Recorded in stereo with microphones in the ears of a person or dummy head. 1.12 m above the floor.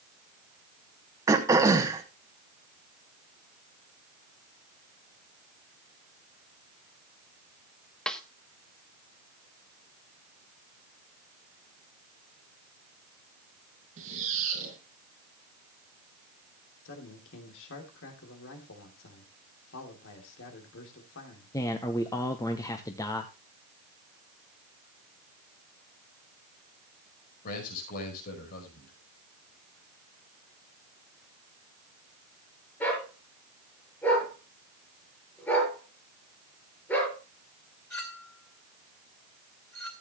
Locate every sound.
1.3 s throat clearing: 15° right (ahead or behind), 1.1 m
8.1 s a snare drum: 5° left (ahead or behind), 1.0 m
14.0 s a squeak: 40° right (ahead or behind), 4.5 m
16.9 s a man speaking: 70° left (ahead or behind), 2.5 m
21.5 s a man speaking: 15° left (ahead or behind), 0.7 m
27.4 s a man speaking: 50° left (ahead or behind), 5 m
32.8 s a dog barking: 10° left (ahead or behind), 7 m
37.9 s a clink: 10° left (ahead or behind), 2.5 m